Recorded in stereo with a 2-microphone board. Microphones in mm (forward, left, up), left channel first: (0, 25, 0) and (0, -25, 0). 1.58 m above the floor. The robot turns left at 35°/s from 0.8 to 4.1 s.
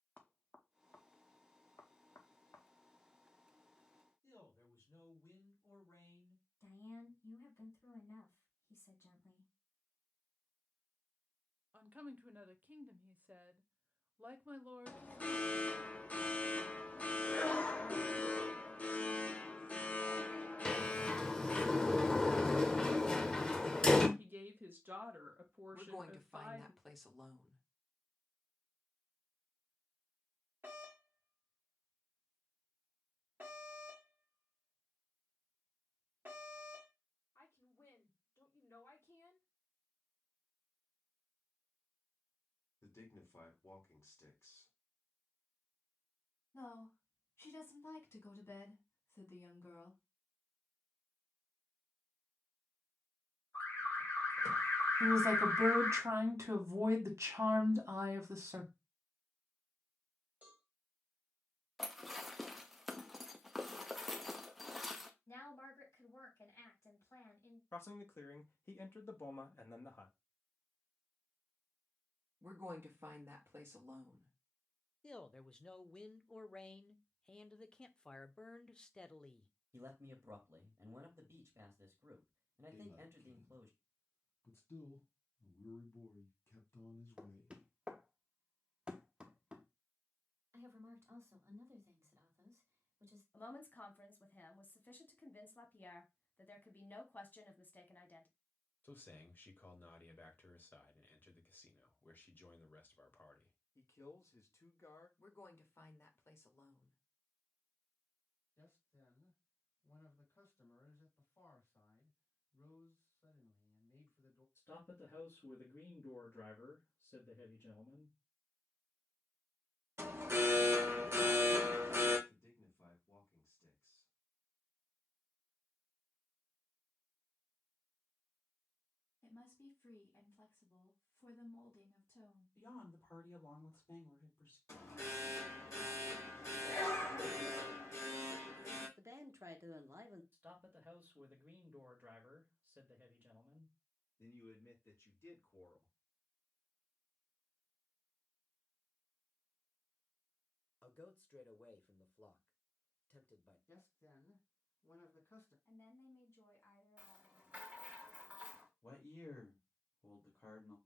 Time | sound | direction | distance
0.2 | knocking | 30° left (ahead or behind) | 0.7 m
4.2 | a man speaking | 70° left (ahead or behind) | 3.5 m
6.6 | a woman speaking | 70° left (ahead or behind) | 2.5 m
11.7 | a woman speaking | 30° right (ahead or behind) | 0.6 m
14.9 | an alarm | 30° left (ahead or behind) | 0.6 m
20.6 | a sliding door | 15° left (ahead or behind) | 0.6 m
24.2 | a woman speaking | 40° right (ahead or behind) | 0.8 m
25.7 | a woman speaking | centre (ahead or behind) | 0.8 m
30.6 | a doorbell | 45° right (ahead or behind) | 1.3 m
37.4 | a woman speaking | 70° left (ahead or behind) | 3.5 m
42.8 | a man speaking | 80° left | 1.8 m
46.5 | a woman speaking | 65° left (ahead or behind) | 2 m
53.5 | an alarm | 70° left (ahead or behind) | 1.4 m
55.0 | a woman speaking | 70° right (ahead or behind) | 1.2 m
60.4 | a cowbell | 30° right (ahead or behind) | 1.5 m
61.8 | dishes clattering | 5° right (ahead or behind) | 0.7 m
65.3 | a woman speaking | 85° left | 3 m
67.7 | a man speaking | 55° left (ahead or behind) | 0.8 m
72.4 | a woman speaking | 55° right (ahead or behind) | 1.0 m
75.0 | a man speaking | 20° left (ahead or behind) | 0.5 m
79.7 | a man speaking | 75° right (ahead or behind) | 1.0 m
82.7 | a man speaking | 65° left (ahead or behind) | 1.5 m
87.2 | knocking | 20° right (ahead or behind) | 0.7 m
90.5 | a woman speaking | 70° right (ahead or behind) | 1.3 m
93.3 | a woman speaking | 40° left (ahead or behind) | 1.0 m
98.8 | a man speaking | 40° left (ahead or behind) | 1.0 m
103.8 | a man speaking | 65° left (ahead or behind) | 0.9 m
105.2 | a woman speaking | 65° left (ahead or behind) | 1.1 m
108.6 | a man speaking | 90° left | 3.5 m
114.5 | a man speaking | 60° left (ahead or behind) | 2 m
120.0 | an alarm | 60° right (ahead or behind) | 0.8 m
122.3 | a man speaking | 80° left | 2.5 m
129.2 | a woman speaking | 65° left (ahead or behind) | 2.5 m
132.6 | a woman speaking | 80° left | 2.5 m
134.7 | an alarm | 75° left (ahead or behind) | 1.5 m
139.0 | a woman speaking | 70° right (ahead or behind) | 0.8 m
140.3 | a man speaking | 35° right (ahead or behind) | 1.3 m
144.2 | a man speaking | 70° left (ahead or behind) | 3 m
150.8 | a man speaking | 40° left (ahead or behind) | 0.8 m
153.7 | a man speaking | 65° left (ahead or behind) | 2 m
155.7 | a woman speaking | 65° left (ahead or behind) | 2.5 m
157.0 | a rattle | 30° right (ahead or behind) | 1.7 m
158.8 | a man speaking | 70° left (ahead or behind) | 1.5 m